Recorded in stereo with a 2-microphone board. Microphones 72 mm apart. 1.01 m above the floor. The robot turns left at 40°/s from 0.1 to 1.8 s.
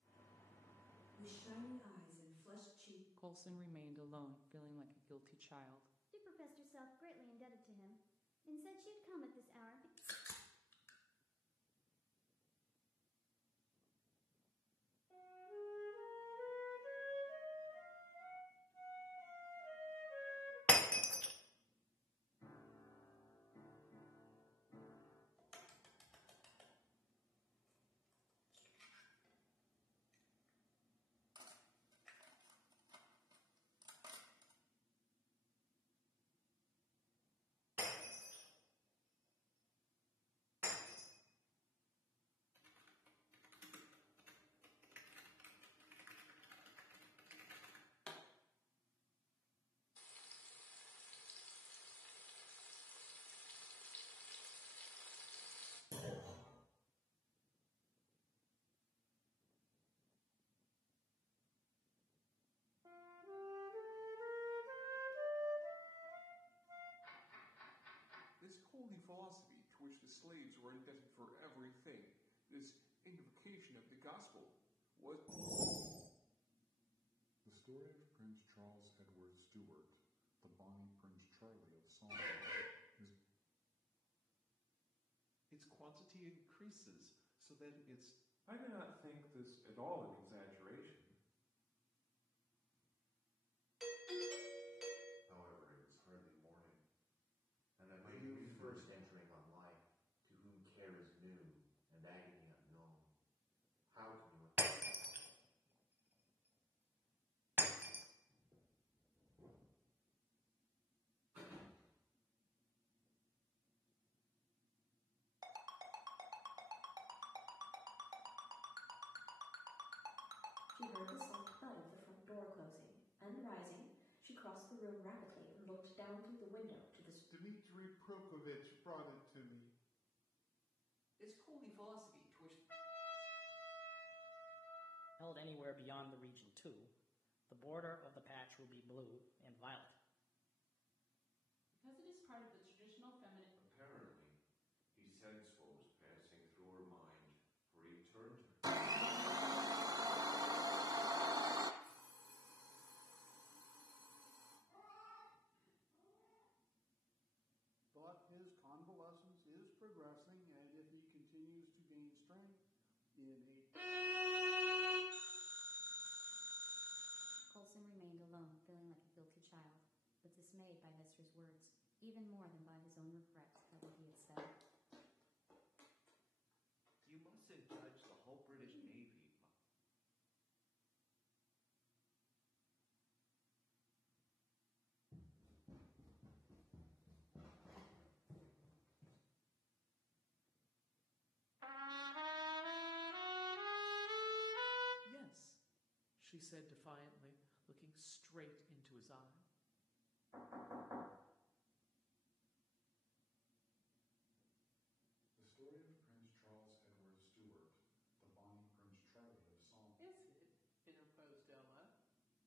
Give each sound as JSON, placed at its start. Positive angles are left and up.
{"t": 1.2, "sound": "a woman speaking", "side_deg": -30, "distance_m": 5.0}
{"t": 3.2, "sound": "a woman speaking", "side_deg": -15, "distance_m": 0.6}
{"t": 6.1, "sound": "a woman speaking", "side_deg": -15, "distance_m": 0.7}
{"t": 10.0, "sound": "a crack", "side_deg": 35, "distance_m": 1.1}
{"t": 15.1, "sound": "a flute", "side_deg": 20, "distance_m": 5.5}
{"t": 20.7, "sound": "breaking glass", "side_deg": 20, "distance_m": 0.7}
{"t": 22.4, "sound": "a piano", "side_deg": 45, "distance_m": 1.0}
{"t": 25.4, "sound": "a crack", "side_deg": 5, "distance_m": 1.9}
{"t": 31.4, "sound": "cutlery clinking", "side_deg": -75, "distance_m": 1.0}
{"t": 37.8, "sound": "breaking glass", "side_deg": -30, "distance_m": 5.5}
{"t": 42.5, "sound": "typing on a keyboard", "side_deg": -30, "distance_m": 1.1}
{"t": 48.1, "sound": "a pop", "side_deg": 15, "distance_m": 1.3}
{"t": 50.0, "sound": "frying", "side_deg": 25, "distance_m": 0.9}
{"t": 55.9, "sound": "a clunk", "side_deg": -55, "distance_m": 3.0}
{"t": 62.9, "sound": "a flute", "side_deg": -55, "distance_m": 1.0}
{"t": 67.0, "sound": "ticking", "side_deg": 20, "distance_m": 4.0}
{"t": 68.4, "sound": "a man speaking", "side_deg": -45, "distance_m": 1.0}
{"t": 75.3, "sound": "a whoosh", "side_deg": -25, "distance_m": 0.7}
{"t": 77.5, "sound": "a man speaking", "side_deg": -55, "distance_m": 1.1}
{"t": 82.1, "sound": "a bird", "side_deg": -80, "distance_m": 1.7}
{"t": 85.5, "sound": "a man speaking", "side_deg": -15, "distance_m": 1.1}
{"t": 88.5, "sound": "a man speaking", "side_deg": -35, "distance_m": 1.8}
{"t": 93.8, "sound": "a doorbell", "side_deg": -5, "distance_m": 1.8}
{"t": 95.3, "sound": "a man speaking", "side_deg": -30, "distance_m": 3.0}
{"t": 98.0, "sound": "a man speaking", "side_deg": -85, "distance_m": 2.5}
{"t": 104.6, "sound": "breaking glass", "side_deg": -30, "distance_m": 0.9}
{"t": 108.1, "sound": "breathing", "side_deg": -45, "distance_m": 4.0}
{"t": 111.3, "sound": "a thud", "side_deg": -20, "distance_m": 5.0}
{"t": 115.4, "sound": "a ringtone", "side_deg": -65, "distance_m": 0.8}
{"t": 120.8, "sound": "a woman speaking", "side_deg": 40, "distance_m": 2.5}
{"t": 127.3, "sound": "a man speaking", "side_deg": 60, "distance_m": 1.1}
{"t": 131.2, "sound": "a man speaking", "side_deg": -10, "distance_m": 2.5}
{"t": 132.7, "sound": "a trumpet", "side_deg": 25, "distance_m": 2.0}
{"t": 135.2, "sound": "a man speaking", "side_deg": 30, "distance_m": 0.6}
{"t": 141.7, "sound": "a woman speaking", "side_deg": -15, "distance_m": 2.5}
{"t": 143.6, "sound": "a man speaking", "side_deg": -15, "distance_m": 3.0}
{"t": 148.6, "sound": "a blender", "side_deg": -60, "distance_m": 0.6}
{"t": 151.8, "sound": "an alarm clock", "side_deg": -35, "distance_m": 1.9}
{"t": 154.7, "sound": "a cat meowing", "side_deg": 35, "distance_m": 4.0}
{"t": 157.9, "sound": "a man speaking", "side_deg": -55, "distance_m": 1.1}
{"t": 163.8, "sound": "a violin", "side_deg": -25, "distance_m": 1.2}
{"t": 165.1, "sound": "a phone ringing", "side_deg": 60, "distance_m": 1.6}
{"t": 167.5, "sound": "a woman speaking", "side_deg": -30, "distance_m": 0.8}
{"t": 173.6, "sound": "footsteps", "side_deg": -45, "distance_m": 1.3}
{"t": 177.1, "sound": "a man speaking", "side_deg": -20, "distance_m": 1.5}
{"t": 178.5, "sound": "a giggle", "side_deg": -60, "distance_m": 3.0}
{"t": 185.1, "sound": "running footsteps", "side_deg": -70, "distance_m": 3.5}
{"t": 191.6, "sound": "a trumpet", "side_deg": -80, "distance_m": 0.6}
{"t": 195.1, "sound": "a woman speaking", "side_deg": 5, "distance_m": 0.8}
{"t": 200.3, "sound": "knocking", "side_deg": -50, "distance_m": 3.5}
{"t": 205.4, "sound": "a man speaking", "side_deg": 20, "distance_m": 4.5}
{"t": 210.0, "sound": "a woman speaking", "side_deg": -35, "distance_m": 1.5}